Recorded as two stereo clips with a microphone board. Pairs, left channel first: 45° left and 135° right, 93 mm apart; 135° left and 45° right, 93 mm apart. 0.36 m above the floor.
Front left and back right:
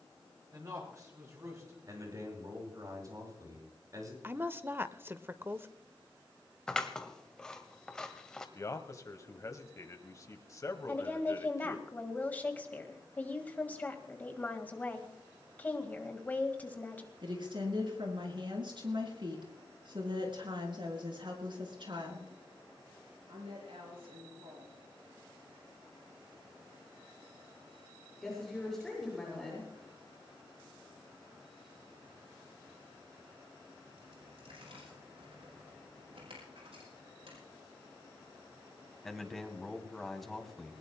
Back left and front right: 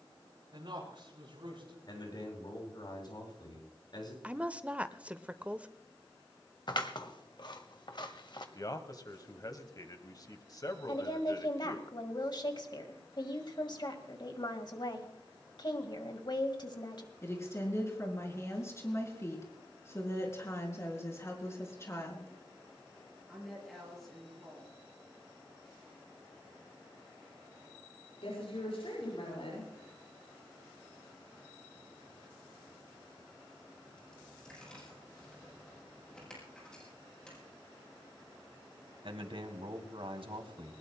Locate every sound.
0.5 s a man speaking: 85° right, 7 m; by 1.8 s 80° right, 7.5 m
1.9 s a man speaking: 175° left, 6.5 m
4.2 s a woman speaking: 105° right, 0.8 m
6.7 s scissors: 125° left, 1.6 m
8.6 s a man speaking: 95° left, 1.8 m
10.9 s a woman speaking: 110° left, 2.5 m
17.2 s a woman speaking: 165° right, 4.5 m
23.3 s a woman speaking: 135° right, 5.5 m
28.2 s a woman speaking: 130° left, 7.5 m
33.9 s a dropped coin: 145° right, 7 m
39.0 s a man speaking: 40° right, 2.5 m